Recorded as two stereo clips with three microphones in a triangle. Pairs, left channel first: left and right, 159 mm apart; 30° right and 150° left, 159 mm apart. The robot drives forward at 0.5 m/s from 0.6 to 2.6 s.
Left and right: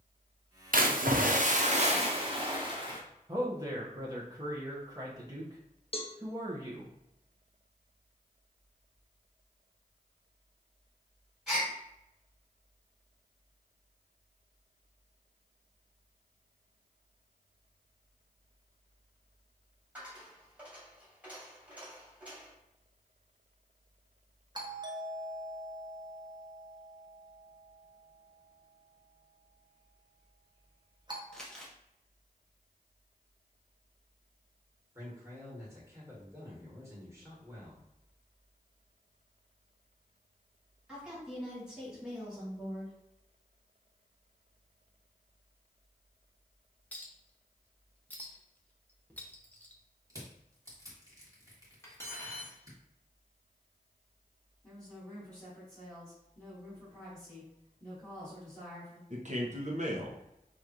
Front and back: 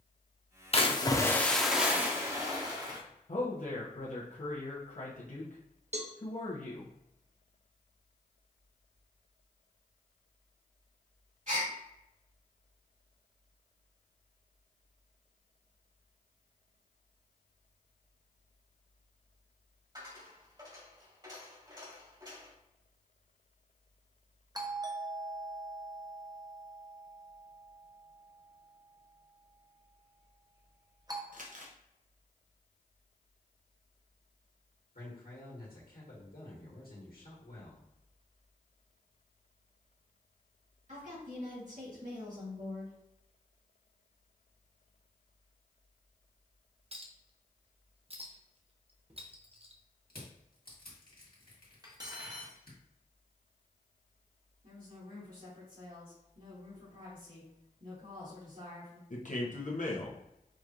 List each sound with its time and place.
0.7 s a splash: 80° right, 0.6 m; by 3.0 s 145° right, 1.0 m
3.3 s a man speaking: 30° right, 0.9 m
5.9 s a cowbell: 125° left, 0.5 m
11.5 s a gasp: 175° right, 2 m
19.9 s a dropped coin: 165° right, 1.8 m
24.6 s a doorbell: 145° right, 0.8 m
31.3 s crumpling: 175° left, 1.0 m
35.0 s a man speaking: 15° right, 1.4 m
40.9 s a woman speaking: 175° right, 2 m
46.9 s a clink: 165° left, 0.7 m
50.1 s crushing: 20° right, 1.6 m
51.8 s cutlery clinking: 140° left, 1.0 m
54.6 s a woman speaking: 175° left, 1.8 m
59.1 s a man speaking: 55° right, 1.0 m